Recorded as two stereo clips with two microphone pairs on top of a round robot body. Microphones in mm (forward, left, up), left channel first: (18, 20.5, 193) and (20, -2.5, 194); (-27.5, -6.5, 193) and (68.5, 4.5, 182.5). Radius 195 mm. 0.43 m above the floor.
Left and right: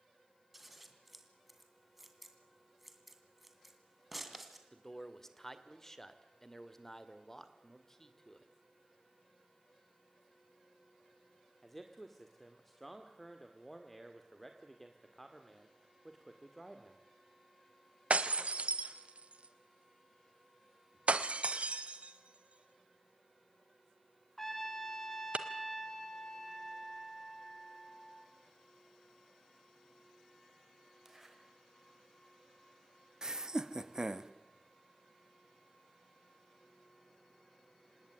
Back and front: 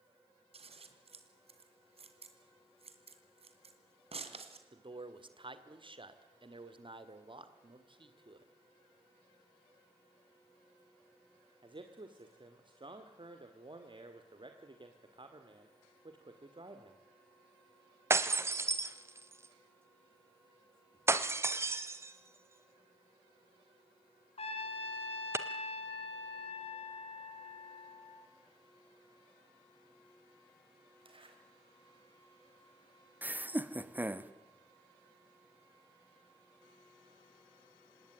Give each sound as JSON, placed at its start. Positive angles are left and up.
{"t": 0.5, "sound": "scissors", "azimuth_deg": 0, "distance_m": 2.0}
{"t": 4.7, "sound": "a man speaking", "azimuth_deg": 25, "distance_m": 2.5}
{"t": 11.6, "sound": "a man speaking", "azimuth_deg": 10, "distance_m": 2.0}
{"t": 18.1, "sound": "breaking glass", "azimuth_deg": -55, "distance_m": 1.0}
{"t": 24.4, "sound": "a trumpet", "azimuth_deg": 170, "distance_m": 1.9}
{"t": 31.1, "sound": "a zipper", "azimuth_deg": -10, "distance_m": 4.0}
{"t": 33.2, "sound": "laughter", "azimuth_deg": -40, "distance_m": 1.6}